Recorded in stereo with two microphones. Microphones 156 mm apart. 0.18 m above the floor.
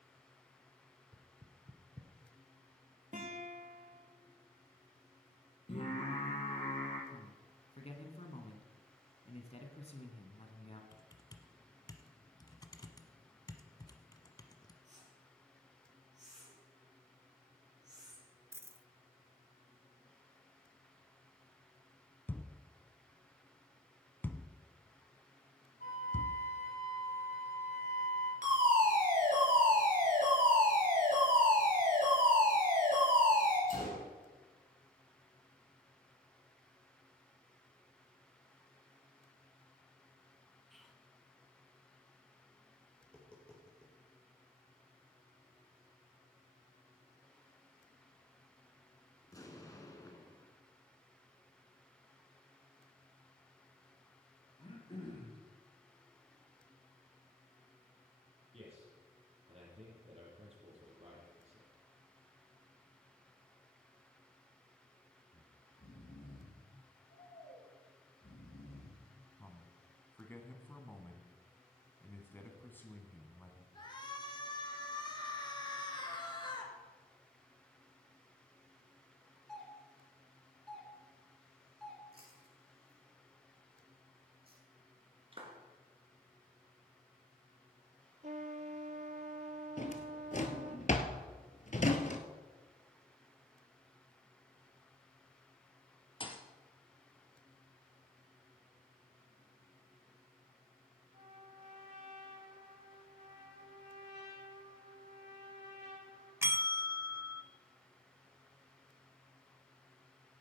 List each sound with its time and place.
1.1 s knocking: 35° right (ahead or behind), 1.5 m
3.1 s a guitar: 55° right (ahead or behind), 3 m
5.7 s singing: 40° left (ahead or behind), 3 m
7.1 s a man speaking: 40° left (ahead or behind), 1.7 m
10.9 s typing on a keyboard: 25° left (ahead or behind), 1.0 m
14.8 s a whoosh: 50° right (ahead or behind), 5 m
18.5 s a dropped coin: 15° right (ahead or behind), 0.5 m
22.3 s a thud: 10° left (ahead or behind), 0.7 m
25.8 s a flute: 60° left (ahead or behind), 4.5 m
28.4 s a fire alarm: 60° right (ahead or behind), 4.5 m
33.7 s a gunshot: 60° left (ahead or behind), 4 m
40.7 s whispering: centre (ahead or behind), 1.8 m
43.0 s tapping: 10° left (ahead or behind), 3.5 m
49.2 s an explosion: 20° left (ahead or behind), 1.7 m
54.6 s throat clearing: 35° left (ahead or behind), 3.5 m
58.5 s a man speaking: 40° right (ahead or behind), 5 m
65.3 s snoring: 65° left (ahead or behind), 8 m
69.4 s a man speaking: 10° left (ahead or behind), 1.9 m
73.8 s a shout: 30° left (ahead or behind), 3.5 m
79.5 s a doorbell: centre (ahead or behind), 2.5 m
82.1 s chewing: 75° right (ahead or behind), 6.5 m
85.3 s a clap: 35° right (ahead or behind), 2.5 m
88.2 s a trumpet: 55° right (ahead or behind), 0.7 m
89.8 s a drawer: 50° left (ahead or behind), 1.3 m
96.2 s a thud: 35° left (ahead or behind), 1.3 m
101.1 s a trumpet: 50° right (ahead or behind), 5 m
106.4 s a bell: 15° right (ahead or behind), 0.9 m